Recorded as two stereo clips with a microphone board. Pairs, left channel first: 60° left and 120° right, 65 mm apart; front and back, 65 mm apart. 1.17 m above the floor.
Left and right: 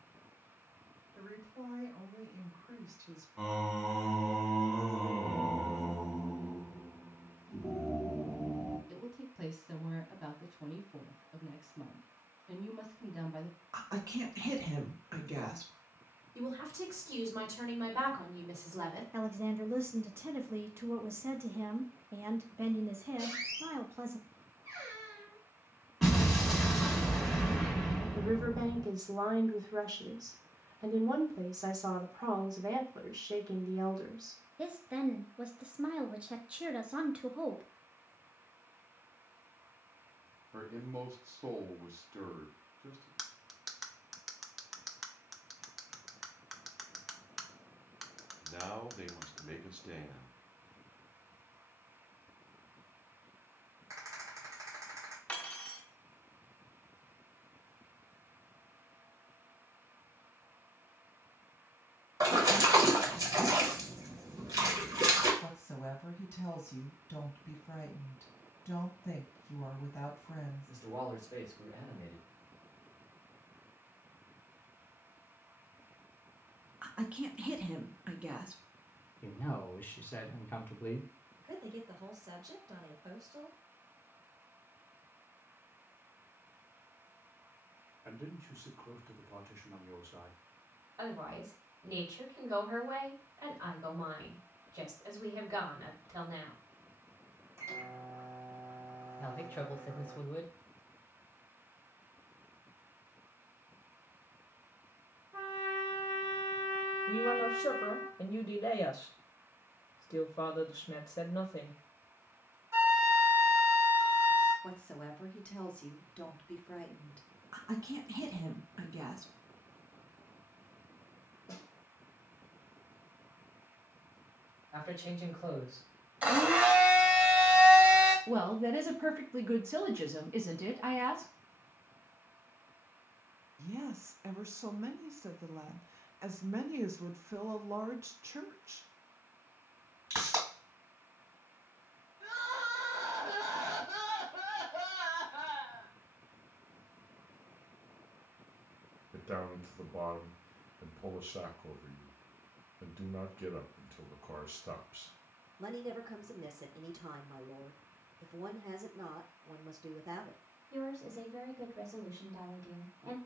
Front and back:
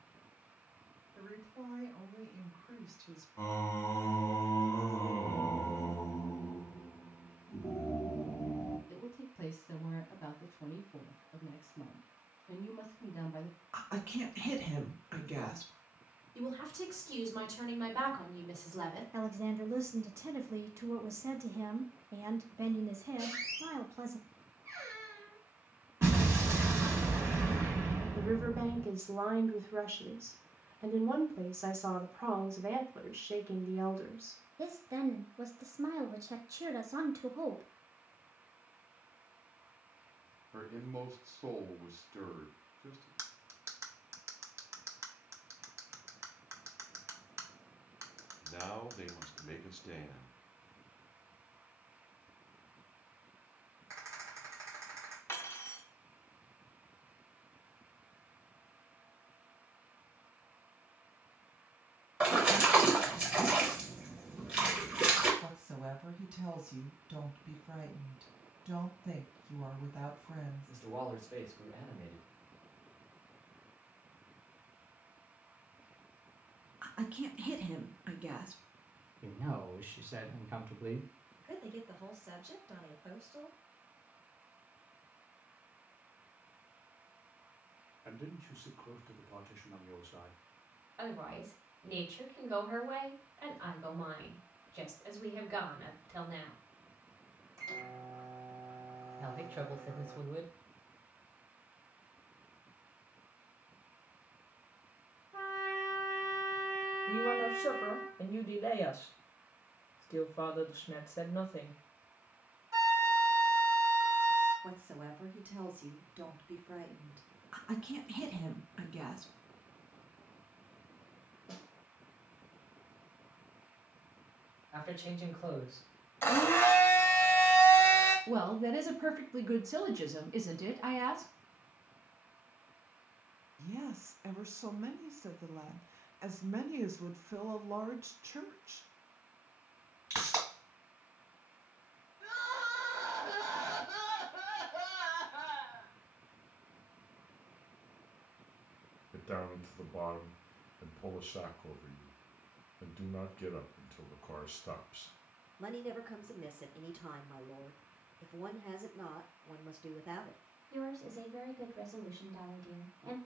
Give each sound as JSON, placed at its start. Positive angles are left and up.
{"t": 1.1, "sound": "a woman speaking", "azimuth_deg": -140, "distance_m": 2.5}
{"t": 3.4, "sound": "singing", "azimuth_deg": -35, "distance_m": 0.7}
{"t": 8.9, "sound": "a woman speaking", "azimuth_deg": -40, "distance_m": 0.8}
{"t": 13.7, "sound": "a woman speaking", "azimuth_deg": -125, "distance_m": 1.5}
{"t": 16.4, "sound": "a woman speaking", "azimuth_deg": -150, "distance_m": 1.8}
{"t": 19.1, "sound": "a woman speaking", "azimuth_deg": -155, "distance_m": 0.7}
{"t": 23.2, "sound": "a squeak", "azimuth_deg": -145, "distance_m": 1.6}
{"t": 26.0, "sound": "an explosion", "azimuth_deg": 150, "distance_m": 1.3}
{"t": 28.1, "sound": "a woman speaking", "azimuth_deg": -130, "distance_m": 1.0}
{"t": 34.6, "sound": "a woman speaking", "azimuth_deg": 170, "distance_m": 0.7}
{"t": 40.5, "sound": "a man speaking", "azimuth_deg": -155, "distance_m": 1.0}
{"t": 43.2, "sound": "cutlery clinking", "azimuth_deg": 150, "distance_m": 0.5}
{"t": 48.4, "sound": "a man speaking", "azimuth_deg": -70, "distance_m": 0.6}
{"t": 53.9, "sound": "a rattle", "azimuth_deg": -145, "distance_m": 1.6}
{"t": 55.3, "sound": "cutlery clinking", "azimuth_deg": 5, "distance_m": 0.6}
{"t": 62.2, "sound": "a splash", "azimuth_deg": -105, "distance_m": 0.9}
{"t": 65.4, "sound": "a woman speaking", "azimuth_deg": 105, "distance_m": 1.1}
{"t": 70.7, "sound": "a man speaking", "azimuth_deg": -130, "distance_m": 2.5}
{"t": 76.8, "sound": "a woman speaking", "azimuth_deg": -155, "distance_m": 0.6}
{"t": 79.2, "sound": "a man speaking", "azimuth_deg": 125, "distance_m": 0.8}
{"t": 81.4, "sound": "a woman speaking", "azimuth_deg": -125, "distance_m": 1.2}
{"t": 88.0, "sound": "a man speaking", "azimuth_deg": -155, "distance_m": 1.5}
{"t": 91.0, "sound": "a woman speaking", "azimuth_deg": -135, "distance_m": 2.5}
{"t": 97.6, "sound": "a microwave", "azimuth_deg": -155, "distance_m": 1.9}
{"t": 99.2, "sound": "a man speaking", "azimuth_deg": 120, "distance_m": 0.9}
{"t": 105.3, "sound": "a trumpet", "azimuth_deg": -150, "distance_m": 1.7}
{"t": 107.1, "sound": "a woman speaking", "azimuth_deg": 45, "distance_m": 0.5}
{"t": 112.7, "sound": "a flute", "azimuth_deg": -165, "distance_m": 1.8}
{"t": 114.6, "sound": "a woman speaking", "azimuth_deg": 130, "distance_m": 0.8}
{"t": 117.5, "sound": "a woman speaking", "azimuth_deg": -105, "distance_m": 1.3}
{"t": 121.5, "sound": "a snare drum", "azimuth_deg": 100, "distance_m": 0.8}
{"t": 124.7, "sound": "a man speaking", "azimuth_deg": -130, "distance_m": 2.5}
{"t": 126.2, "sound": "a blender", "azimuth_deg": -50, "distance_m": 0.6}
{"t": 128.3, "sound": "a woman speaking", "azimuth_deg": -160, "distance_m": 0.6}
{"t": 133.6, "sound": "a woman speaking", "azimuth_deg": -150, "distance_m": 0.5}
{"t": 140.1, "sound": "a pop", "azimuth_deg": -150, "distance_m": 2.5}
{"t": 142.2, "sound": "crying", "azimuth_deg": -150, "distance_m": 1.4}
{"t": 149.1, "sound": "a man speaking", "azimuth_deg": -80, "distance_m": 0.6}
{"t": 155.6, "sound": "a woman speaking", "azimuth_deg": -110, "distance_m": 0.8}
{"t": 160.7, "sound": "a woman speaking", "azimuth_deg": -155, "distance_m": 1.7}